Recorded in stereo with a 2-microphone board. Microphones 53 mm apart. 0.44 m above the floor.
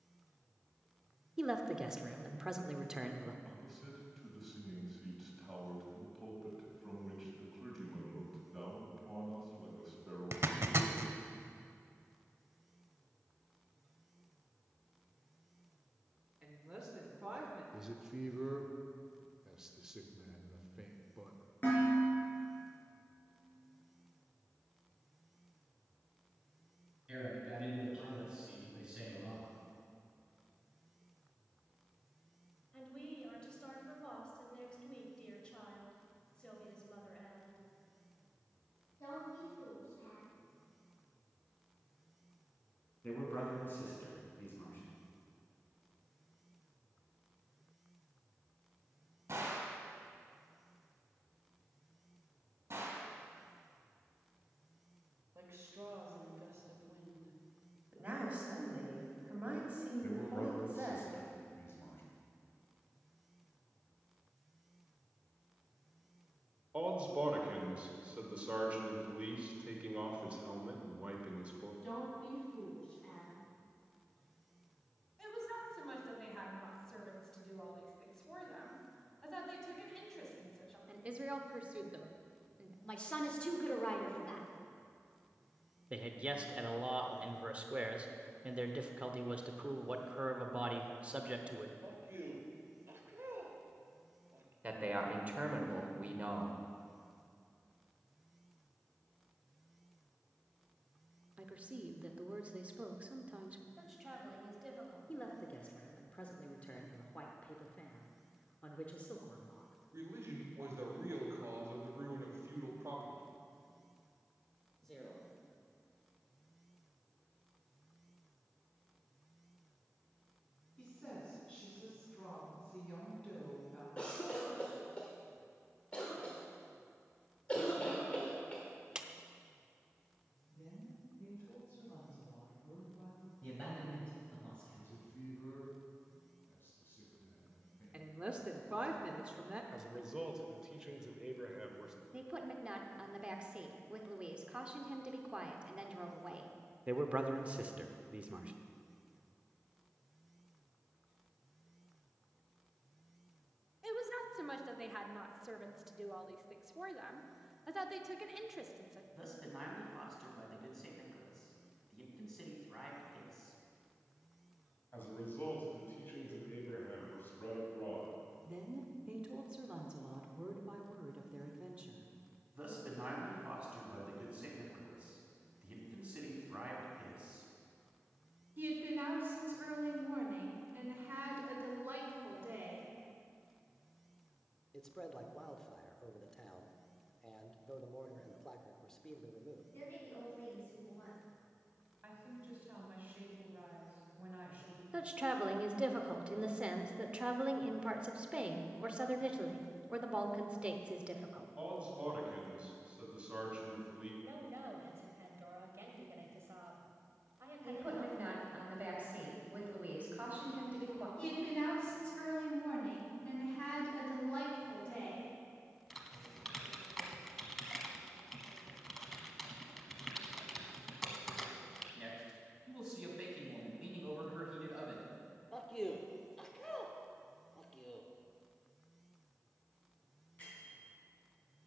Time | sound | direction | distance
1.4 | a man speaking | 10° right (ahead or behind) | 0.8 m
3.5 | a man speaking | centre (ahead or behind) | 2.5 m
10.3 | a zipper | 55° right (ahead or behind) | 0.7 m
16.4 | a woman speaking | 10° right (ahead or behind) | 1.4 m
17.7 | a man speaking | 10° right (ahead or behind) | 0.9 m
21.6 | dishes clattering | 35° left (ahead or behind) | 4.5 m
27.1 | a man speaking | 15° right (ahead or behind) | 4.5 m
32.7 | a woman speaking | 20° left (ahead or behind) | 2 m
39.0 | a woman speaking | 65° left (ahead or behind) | 3 m
43.0 | a man speaking | 45° left (ahead or behind) | 3.5 m
49.3 | a gunshot | 55° right (ahead or behind) | 2 m
55.4 | a woman speaking | 45° right (ahead or behind) | 1.5 m
57.9 | a woman speaking | 30° right (ahead or behind) | 2.5 m
60.0 | a man speaking | 55° left (ahead or behind) | 1.9 m
66.7 | a man speaking | 25° right (ahead or behind) | 1.6 m
71.8 | a woman speaking | 20° left (ahead or behind) | 4 m
75.2 | a woman speaking | 10° left (ahead or behind) | 2.5 m
80.9 | a woman speaking | 25° right (ahead or behind) | 0.9 m
82.8 | a woman speaking | 25° left (ahead or behind) | 1.2 m
85.9 | a man speaking | 25° right (ahead or behind) | 0.9 m
91.8 | a man speaking | 55° right (ahead or behind) | 1.6 m
94.6 | a man speaking | 30° right (ahead or behind) | 1.2 m
101.4 | a woman speaking | 25° right (ahead or behind) | 0.8 m
103.8 | a woman speaking | 5° right (ahead or behind) | 2 m
105.1 | a man speaking | 30° left (ahead or behind) | 0.8 m
109.9 | a man speaking | 55° right (ahead or behind) | 1.6 m
114.8 | a man speaking | 5° left (ahead or behind) | 1.2 m
120.8 | a woman speaking | 20° left (ahead or behind) | 5 m
124.0 | a cough | 25° left (ahead or behind) | 1.2 m
128.9 | a clap | 15° right (ahead or behind) | 0.7 m
130.5 | a woman speaking | 60° left (ahead or behind) | 4 m
133.4 | a man speaking | 25° left (ahead or behind) | 3 m
134.8 | a man speaking | 45° left (ahead or behind) | 3 m
137.9 | a woman speaking | 20° right (ahead or behind) | 0.7 m
139.7 | a man speaking | 10° right (ahead or behind) | 1.2 m
142.1 | a woman speaking | 20° right (ahead or behind) | 0.9 m
146.9 | a man speaking | 25° right (ahead or behind) | 0.8 m
153.8 | a woman speaking | 5° right (ahead or behind) | 0.7 m
159.1 | a man speaking | 5° left (ahead or behind) | 3 m
164.9 | a man speaking | 40° left (ahead or behind) | 2.5 m
168.4 | a woman speaking | 20° right (ahead or behind) | 1.0 m
172.5 | a man speaking | 25° right (ahead or behind) | 3.5 m
178.6 | a woman speaking | 45° right (ahead or behind) | 1.8 m
184.7 | a man speaking | 10° left (ahead or behind) | 0.8 m
189.7 | a woman speaking | 45° left (ahead or behind) | 4.5 m
192.0 | a woman speaking | 35° right (ahead or behind) | 3 m
194.9 | a woman speaking | 20° right (ahead or behind) | 0.9 m
201.6 | a man speaking | 20° right (ahead or behind) | 3 m
204.2 | a woman speaking | 60° right (ahead or behind) | 1.8 m
207.6 | a woman speaking | 35° right (ahead or behind) | 3 m
211.2 | a woman speaking | 25° left (ahead or behind) | 3.5 m
215.9 | typing on a keyboard | 5° left (ahead or behind) | 0.9 m
221.9 | a man speaking | 15° right (ahead or behind) | 3 m
225.5 | a man speaking | 10° left (ahead or behind) | 0.8 m
230.4 | a bell | 30° left (ahead or behind) | 4 m